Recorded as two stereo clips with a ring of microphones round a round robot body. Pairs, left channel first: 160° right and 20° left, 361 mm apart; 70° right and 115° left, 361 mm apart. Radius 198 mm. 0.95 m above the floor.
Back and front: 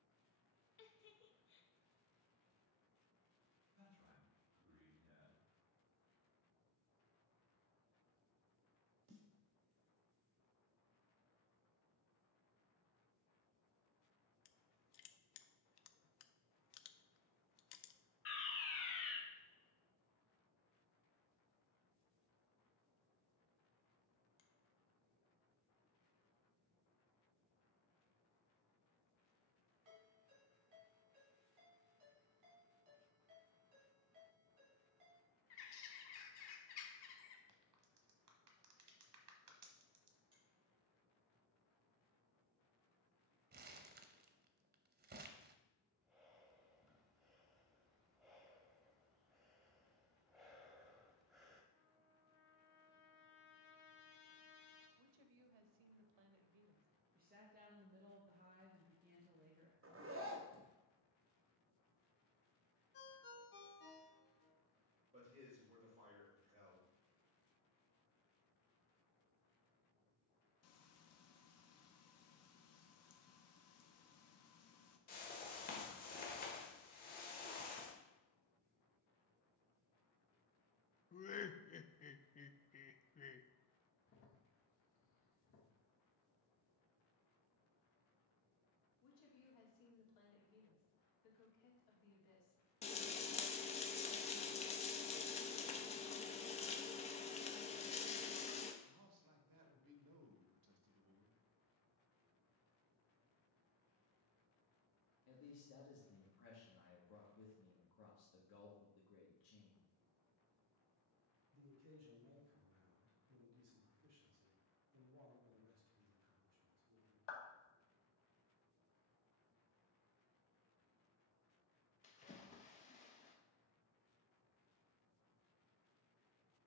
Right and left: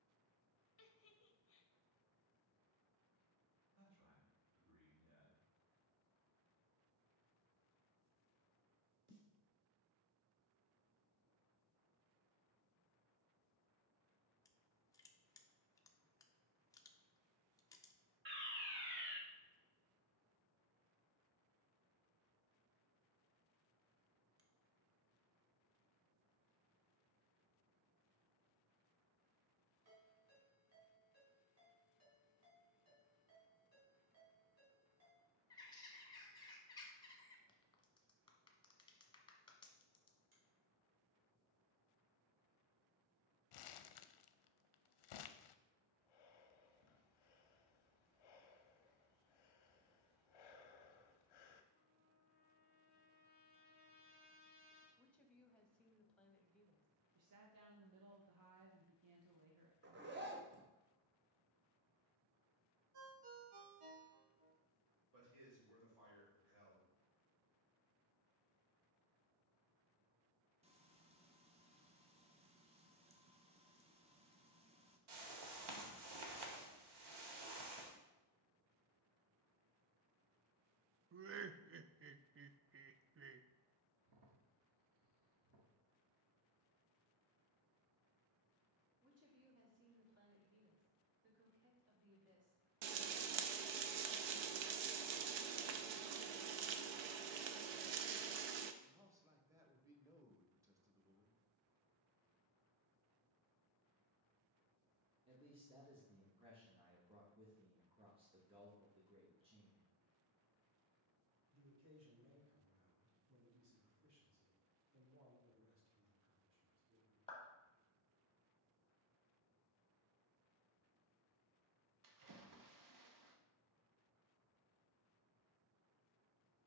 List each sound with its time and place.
0.8 s a giggle: 110° right, 0.9 m
3.7 s a man speaking: 75° left, 2.5 m
9.1 s a snare drum: 50° left, 2.5 m
14.4 s crushing: 150° right, 0.6 m
18.2 s a fire alarm: 160° left, 1.6 m
24.4 s a finger snap: 165° left, 1.1 m
29.9 s a ringtone: 60° left, 4 m
35.5 s a bird: 145° right, 1.3 m
37.5 s a crack: 5° left, 1.2 m
40.3 s a finger snap: 100° left, 3.5 m
43.5 s crumpling: 40° right, 0.6 m
46.0 s breathing: 65° right, 0.6 m
51.7 s a trumpet: 170° left, 3 m
55.0 s a woman speaking: 20° left, 1.1 m
57.1 s a woman speaking: 85° left, 1.1 m
59.8 s a zipper: 60° left, 1.1 m
62.9 s a ringtone: 140° left, 1.2 m
65.1 s a man speaking: 95° left, 3 m
70.6 s frying: straight behind, 1.0 m
75.1 s a whoosh: 135° left, 1.4 m
81.1 s laughter: 145° left, 0.6 m
84.0 s a crack: 150° left, 0.8 m
89.0 s a woman speaking: 170° left, 2.5 m
92.8 s frying: 130° left, 0.7 m
98.8 s a man speaking: 30° left, 1.3 m
105.3 s a man speaking: 175° right, 1.8 m
111.5 s a man speaking: 70° left, 3 m
117.3 s a clap: 145° right, 2 m
122.0 s a splash: 135° left, 1.2 m